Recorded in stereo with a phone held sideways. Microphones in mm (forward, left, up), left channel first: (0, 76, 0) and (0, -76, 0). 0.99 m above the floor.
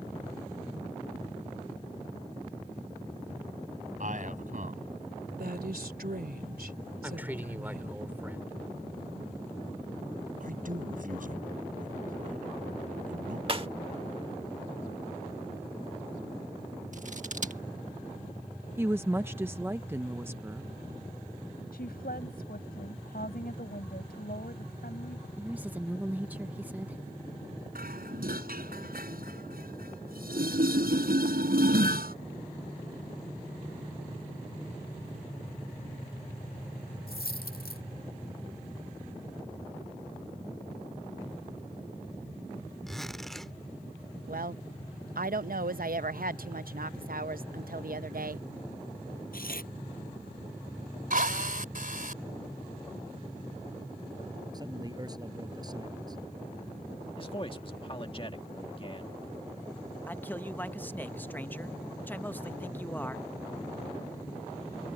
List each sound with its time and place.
4.0 s a man speaking: 55° right (ahead or behind)
5.4 s a woman speaking: 80° right
7.0 s a man speaking: 10° right (ahead or behind)
10.4 s a man speaking: 65° right (ahead or behind)
13.5 s breaking glass: 35° right (ahead or behind)
16.9 s scissors: 55° right (ahead or behind)
18.8 s a woman speaking: 15° right (ahead or behind)
21.7 s a woman speaking: 85° left
25.4 s a woman speaking: 10° right (ahead or behind)
27.8 s dishes clattering: 75° right (ahead or behind)
37.1 s a dropped coin: 75° left (ahead or behind)
42.9 s a zipper: centre (ahead or behind)
44.3 s a woman speaking: 70° right (ahead or behind)
49.3 s tearing paper: 70° left (ahead or behind)
51.1 s a drill: 65° right (ahead or behind)
54.5 s a man speaking: 25° right (ahead or behind)
57.2 s a man speaking: 35° left (ahead or behind)
60.1 s a man speaking: 15° left (ahead or behind)